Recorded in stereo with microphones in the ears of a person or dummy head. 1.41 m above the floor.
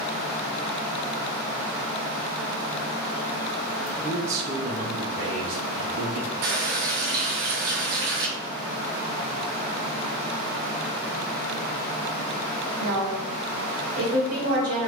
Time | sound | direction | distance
4.0 | a man speaking | centre (ahead or behind) | 0.8 m
6.4 | a running tap | 50° right (ahead or behind) | 0.6 m
12.8 | a woman speaking | 85° right | 1.7 m